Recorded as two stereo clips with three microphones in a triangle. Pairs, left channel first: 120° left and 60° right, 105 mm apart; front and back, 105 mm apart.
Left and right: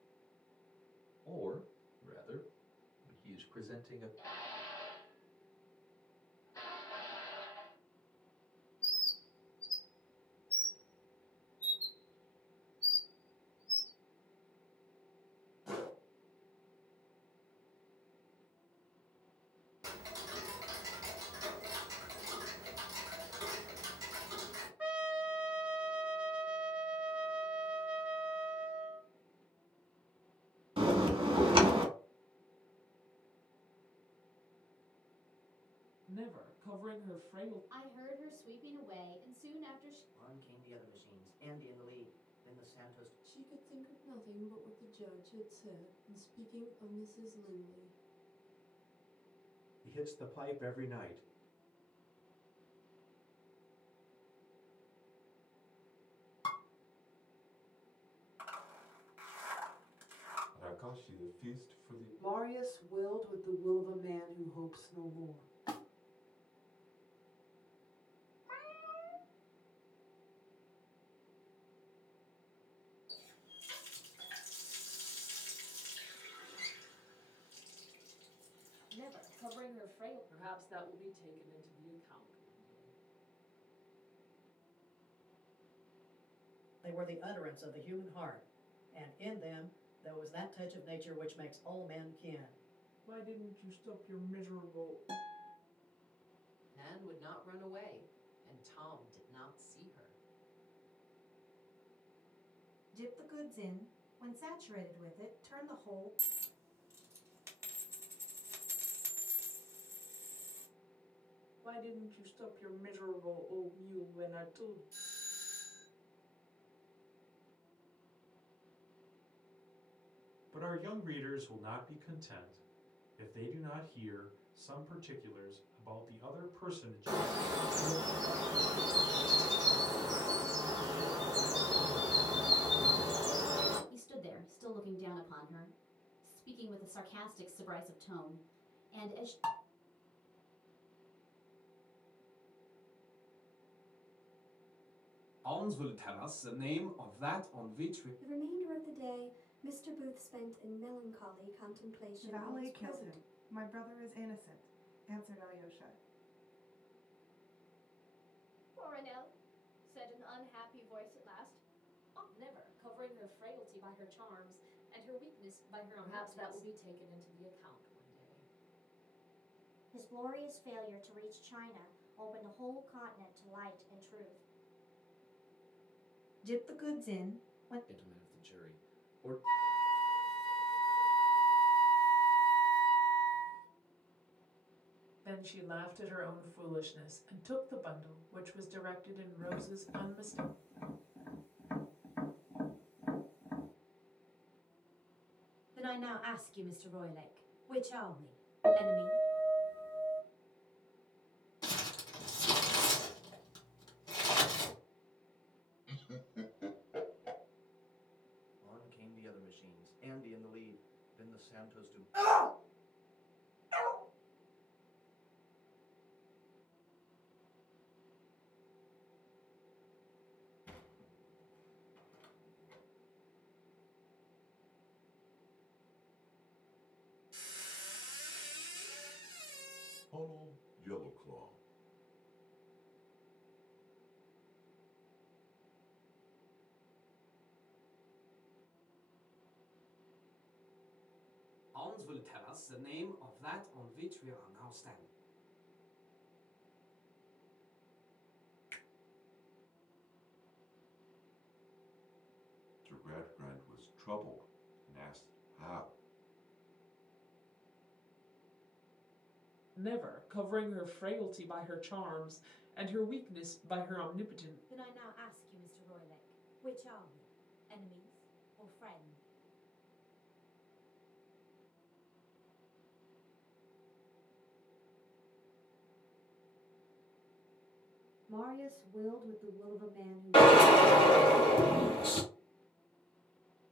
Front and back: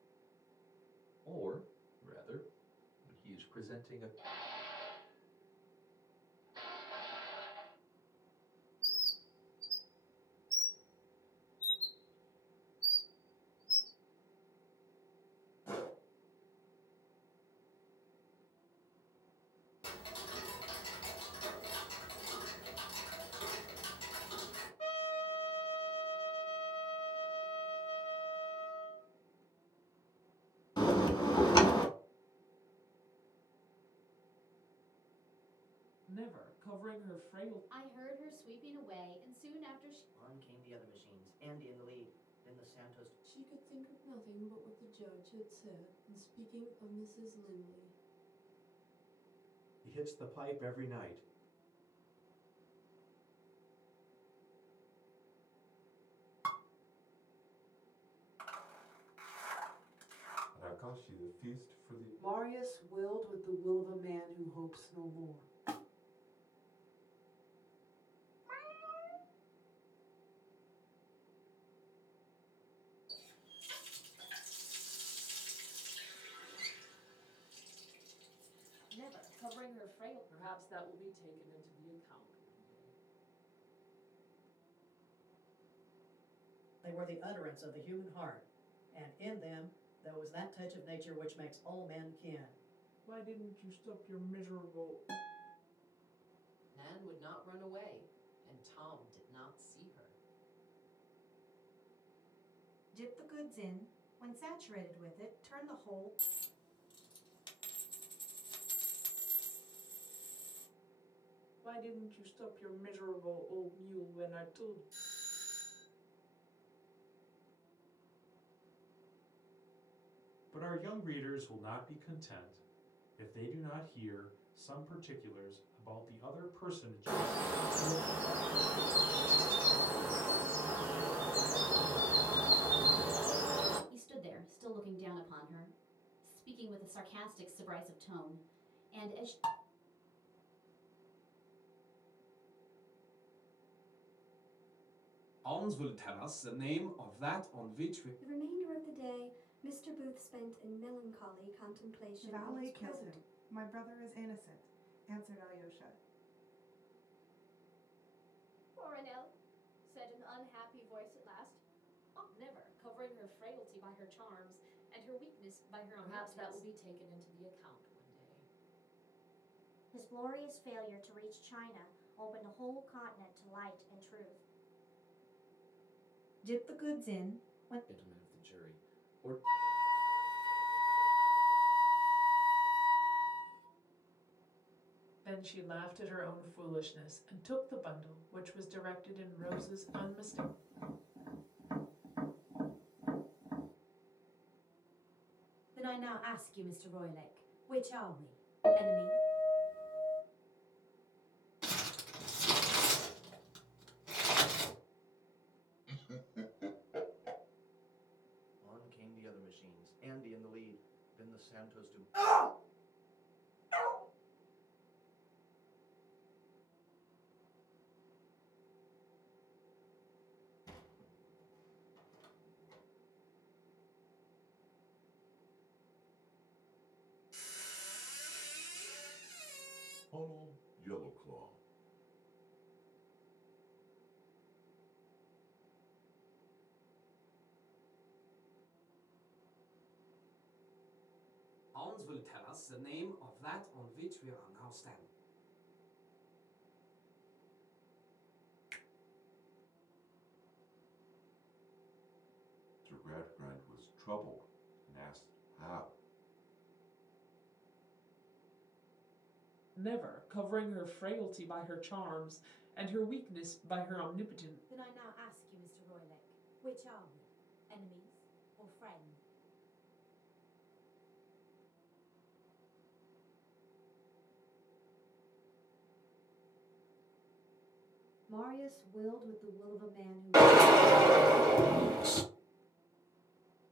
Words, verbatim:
Or, rather, when he is presenting a Never, covering her frame of... I heard her sweeping away, and soon after she... On came the other machines, Andy in the lead, then the Santos... She could think of nothing but what the judge had said, in speaking of Missus Linley. He hits the pipe every night. Rakashi, the feast for the... Marius willed with the will of a man who hopes no more. Never, covering her frail. Perhaps that will be taken into the account. They were the utterance of the human heart, and in them there was that touch of nature which makes all men kin. Why didn't you stop your miserable... Nan would not run away, and Tom did not see her. Dip the goods in. When saturated with it, turn the whole... Why didn't you stop your miserable old mule when I told you? But our young readers will not be content if they do not hear some particulars about the other personages. He stood there, still looking down upon her, speaking with a sarcastic, derisive tone, and as she... Hans will tell us the name of that on which we... The remainder of the day, Mister Booth spent in melancholy contemplation. The valet killed him. My brother is innocent, answered Alyosha. Coronel, said an unhappy voice at last. Oh, never, covering her frailty by her charms, and her weakness by her Perhaps that will be taken into the account one day. His glorious failure to reach China opened a whole continent to light and truth. Dip the goods in. What? Gentlemen of the jury, or... Then she laughed at her own foolishness and took the bundle, which was directed in Rose's unmistakable... Then I now ask you, Mister Roylake, which are we? Enemy? On came the other machines, Andy in the lead, then the Santos do... Ah! Hollow Yellowclaw. Hans will tell us the name of that on which we are now standing. Sir Gradgrind was troubled and asked how. Never, covering her frailty by her charms, and her weakness by her omnipotent... Then I now ask you, Mister Roylake, which are we, enemies or friends? Marius willed with the will of a man who...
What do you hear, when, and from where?
1.2 s a man speaking: 160° left, 1.8 m; by 4.1 s 5° right, 1.6 m
4.2 s dishes clattering: 160° left, 0.8 m
8.8 s a bird: 175° left, 1.5 m
15.7 s a whoosh: 25° left, 0.9 m
19.8 s ticking: 15° right, 0.7 m
24.8 s a trumpet: 15° left, 0.6 m
30.8 s a bell: 40° right, 0.6 m
36.1 s a woman speaking: 45° right, 1.8 m
37.7 s a woman speaking: 105° right, 1.5 m
40.1 s a man speaking: 125° left, 1.5 m
43.2 s a woman speaking: 140° left, 1.7 m
49.8 s a man speaking: 135° left, 1.6 m
56.4 s dishes clattering: 110° left, 1.4 m
58.4 s a zipper: 50° right, 1.0 m
60.5 s a man speaking: 155° right, 1.6 m
62.2 s a woman speaking: 140° left, 1.4 m
65.7 s a splash: 125° left, 0.6 m
68.5 s a cat meowing: 125° left, 1.3 m
73.1 s a running tap: straight behind, 1.4 m
78.9 s a woman speaking: 60° right, 1.1 m
80.3 s a woman speaking: 5° left, 1.4 m
86.8 s a man speaking: 170° left, 1.0 m
93.1 s a woman speaking: 10° right, 1.6 m
95.1 s a guitar: 75° right, 1.1 m
96.7 s a woman speaking: 175° left, 1.7 m
102.9 s a woman speaking: 95° right, 1.5 m
106.2 s a dropped coin: 10° right, 0.6 m
111.6 s a woman speaking: 85° right, 1.8 m
114.9 s a doorbell: 160° left, 1.6 m
120.5 s a man speaking: 35° right, 1.4 m
127.1 s a bird: 110° right, 0.9 m
133.9 s a woman speaking: 165° left, 1.7 m
139.4 s dishes clattering: 5° right, 1.2 m
145.4 s a man speaking: 100° right, 1.2 m
148.2 s a woman speaking: 105° right, 1.3 m
152.2 s a woman speaking: 130° right, 1.3 m
158.8 s a woman speaking: straight behind, 1.0 m
162.3 s a woman speaking: 80° right, 1.5 m
166.0 s a woman speaking: 95° left, 1.7 m
169.9 s a woman speaking: 25° right, 1.7 m
176.4 s a woman speaking: 50° left, 1.0 m
177.9 s a man speaking: 155° right, 1.2 m
179.4 s a flute: 145° left, 1.8 m
185.2 s a woman speaking: 105° right, 1.1 m
189.4 s tapping: 175° right, 0.7 m
195.8 s a woman speaking: 130° right, 1.2 m
198.6 s a piano: 5° left, 0.6 m
201.6 s crumpling: 105° left, 1.5 m
205.9 s laughter: 65° left, 1.4 m
208.6 s a man speaking: 140° left, 1.0 m
212.1 s a shout: 115° right, 1.3 m
213.7 s a dog barking: 30° right, 1.1 m
220.7 s a sliding door: 50° left, 0.7 m
227.3 s a squeak: 45° right, 0.9 m
230.1 s a man speaking: 45° left, 0.9 m
241.7 s a man speaking: 10° right, 1.8 m
248.7 s a finger snap: 95° left, 0.8 m
252.8 s a man speaking: 30° left, 1.1 m
259.8 s a woman speaking: 50° left, 1.0 m
264.7 s a woman speaking: 175° right, 1.0 m
278.3 s a woman speaking: 85° right, 0.9 m
280.3 s a drill: 130° left, 1.2 m